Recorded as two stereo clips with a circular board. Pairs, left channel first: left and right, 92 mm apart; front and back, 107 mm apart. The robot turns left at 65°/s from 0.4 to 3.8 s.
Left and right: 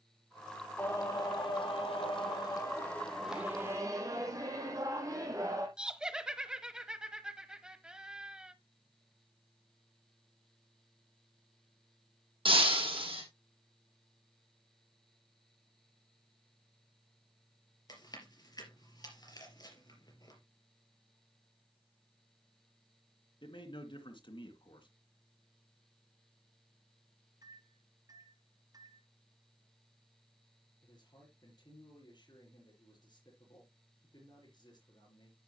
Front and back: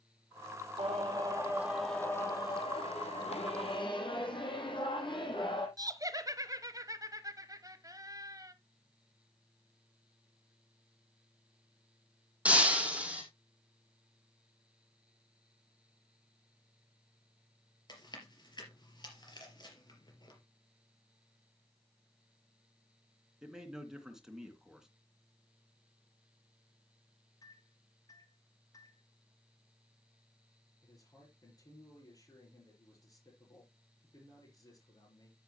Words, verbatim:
It made no difference to me, of course. His heart continually assuring him that he was despicable. He did not exist without me.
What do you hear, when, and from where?
0.8 s singing: 155° left, 2.5 m; by 5.7 s 40° right, 2.5 m
5.8 s laughter: 165° right, 1.1 m
12.4 s breaking glass: 100° right, 3.5 m
17.9 s chewing: 45° left, 4 m
23.4 s a man speaking: 95° left, 2.5 m
27.4 s a microwave: 50° right, 2 m
30.8 s a man speaking: 50° left, 5.5 m